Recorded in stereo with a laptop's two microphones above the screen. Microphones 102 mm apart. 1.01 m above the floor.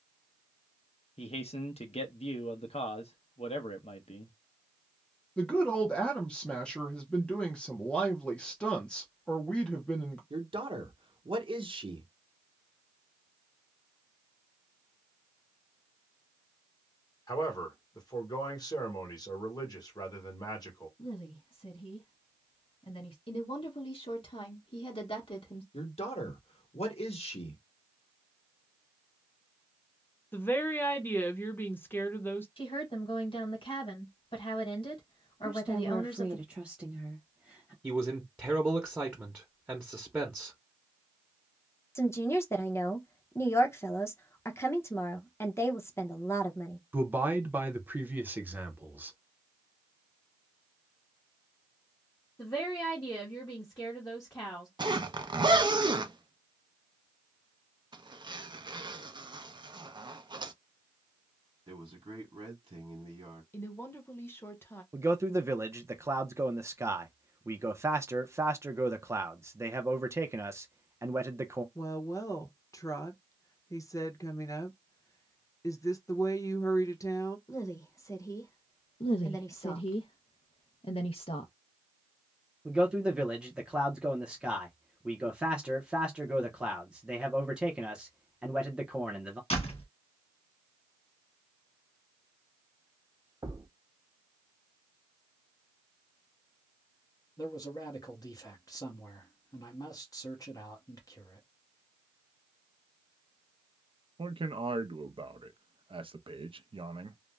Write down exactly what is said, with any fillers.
He hastened to get view of the cause, whatever it might be. The good old Atom Smasher has been doing some lively stunts, or we'd have been in... Your daughter, what is she? However, the foregoing ceremonies are religious rather than magical. Lily, said he. And then he... In a wonderfully short time, he had adapted him... Your daughter, what is she? The very idea of your being scared of those... She heard them going down the cabin, but how it ended, or whether the owners of the... of trusting her. He was in terrible excitement and suspense. Some juniors that I know, New York fellows, are coming tomorrow, and they will spend a lot of money. To abide by the previous examples. The very idea of your being scared of those cows. There was a great red thing in the yard. In a wonderfully short time. We go through the village, the clouds go in the sky. We go faster, faster go the clouds. They have overtaken us and wetted the corn. Well, well, Trot, he said, coming up. Is this the way you hurry to town? Lily, said he. Lily, and then he said he. And then he stopped. We go through the village, the clouds go in the sky. We go faster, faster go the clouds. They have overtaken us and wetted the corn in the... There was a radical defect somewhere, and I must search it out and cure it. What can I do about it? Asked the page, yawning.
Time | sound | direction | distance
1.2 | a man speaking | 80° left | 0.7 m
5.4 | a woman speaking | 10° left (ahead or behind) | 0.6 m
10.3 | a man speaking | 55° right (ahead or behind) | 0.9 m
17.3 | a man speaking | 40° left (ahead or behind) | 1.1 m
21.0 | a woman speaking | 65° left (ahead or behind) | 1.4 m
23.3 | a woman speaking | 65° left (ahead or behind) | 0.9 m
25.7 | a man speaking | 80° left | 1.0 m
30.3 | a woman speaking | 20° left (ahead or behind) | 0.7 m
32.6 | a woman speaking | 55° left (ahead or behind) | 1.4 m
35.4 | a woman speaking | 10° right (ahead or behind) | 1.0 m
37.8 | a man speaking | 15° right (ahead or behind) | 0.9 m
42.0 | a woman speaking | 25° left (ahead or behind) | 0.7 m
46.9 | a man speaking | 20° right (ahead or behind) | 0.6 m
52.4 | a woman speaking | 25° left (ahead or behind) | 0.7 m
54.8 | a zipper | 45° right (ahead or behind) | 0.5 m
61.7 | a man speaking | 60° right (ahead or behind) | 1.0 m
63.5 | a woman speaking | 20° left (ahead or behind) | 0.7 m
64.9 | a man speaking | 30° right (ahead or behind) | 0.5 m
71.8 | a woman speaking | 30° left (ahead or behind) | 0.8 m
77.5 | a woman speaking | 30° left (ahead or behind) | 0.9 m
79.0 | a woman speaking | 65° left (ahead or behind) | 0.5 m
82.7 | a man speaking | 10° right (ahead or behind) | 0.6 m
89.5 | a door slam | 75° left (ahead or behind) | 1.4 m
93.4 | a thud | 40° right (ahead or behind) | 0.7 m
97.4 | a man speaking | 35° left (ahead or behind) | 1.0 m
104.2 | a man speaking | 60° right (ahead or behind) | 0.5 m